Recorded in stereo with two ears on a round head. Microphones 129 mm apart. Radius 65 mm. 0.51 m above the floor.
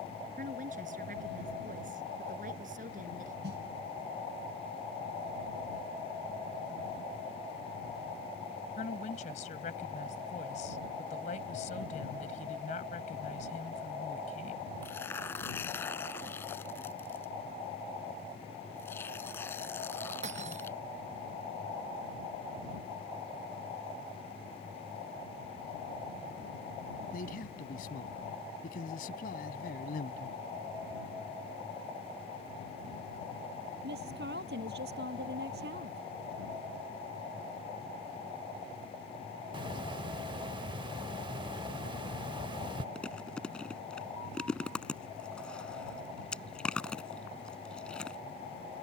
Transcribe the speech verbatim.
Colonel Winchester recognized the voice, but the light was so dim that he... Colonel Winchester recognized the voice, but the light was so dim that he did not recognize him from whom it came. They'd have to be small, because the supply is very limited. Missus Carlton has just gone to the next house.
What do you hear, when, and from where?
0.4 s a woman speaking: 55° right (ahead or behind)
3.4 s a snare drum: 80° right
8.8 s a woman speaking: 50° left (ahead or behind)
14.8 s tearing paper: 15° left (ahead or behind)
20.2 s cutlery clinking: 50° right (ahead or behind)
27.1 s a man speaking: 65° left (ahead or behind)
33.8 s a woman speaking: 75° right (ahead or behind)
39.5 s a hiss: 30° right (ahead or behind)
43.0 s chewing: 5° left (ahead or behind)